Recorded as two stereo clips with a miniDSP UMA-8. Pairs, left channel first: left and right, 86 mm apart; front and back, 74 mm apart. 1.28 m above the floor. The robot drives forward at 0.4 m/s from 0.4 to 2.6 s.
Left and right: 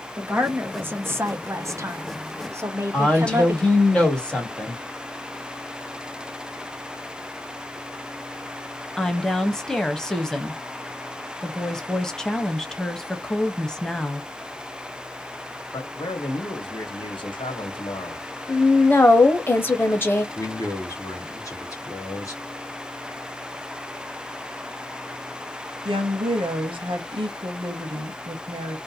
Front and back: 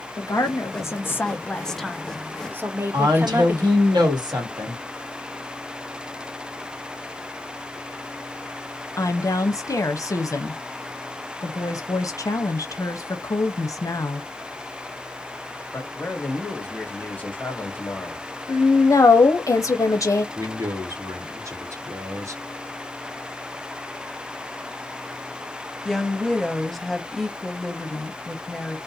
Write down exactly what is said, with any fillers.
The gardener was in sight last time, so maybe until he knows something. I'm downstairs, Susan. The boy's voice challenged hers for coldness now. But where are the mules we're using traveling tomorrow? No, answered Emma Jane. Windows were in each of its walls. Young widows have equal liberty with married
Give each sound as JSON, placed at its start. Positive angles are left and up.
{"t": 0.2, "sound": "a woman speaking", "azimuth_deg": -25, "distance_m": 0.8}
{"t": 2.9, "sound": "a woman speaking", "azimuth_deg": 165, "distance_m": 1.2}
{"t": 9.0, "sound": "a woman speaking", "azimuth_deg": 5, "distance_m": 0.6}
{"t": 15.7, "sound": "a man speaking", "azimuth_deg": 65, "distance_m": 1.0}
{"t": 18.5, "sound": "a woman speaking", "azimuth_deg": 30, "distance_m": 0.6}
{"t": 20.4, "sound": "a man speaking", "azimuth_deg": 135, "distance_m": 1.1}
{"t": 25.9, "sound": "a woman speaking", "azimuth_deg": -90, "distance_m": 0.7}